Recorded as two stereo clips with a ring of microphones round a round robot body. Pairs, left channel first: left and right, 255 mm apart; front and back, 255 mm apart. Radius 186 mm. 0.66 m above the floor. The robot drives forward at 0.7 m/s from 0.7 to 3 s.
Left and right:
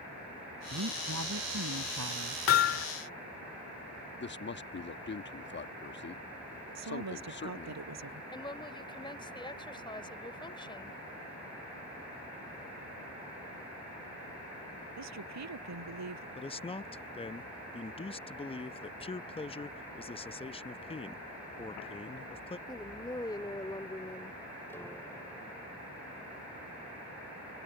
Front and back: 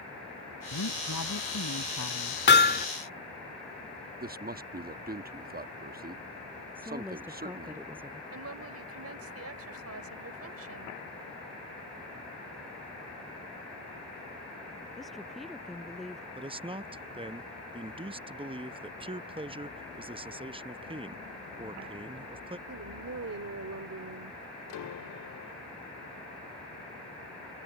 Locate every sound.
0.7 s a woman speaking: 40° right; by 2.4 s 50° right
2.5 s hammering: 45° left; by 2.9 s 55° left
4.2 s a man speaking: 130° left
6.8 s a woman speaking: 95° right
8.3 s a woman speaking: 160° left
15.0 s a woman speaking: 90° right
16.4 s a man speaking: 135° left
22.7 s a woman speaking: 165° left
24.7 s a piano: 5° left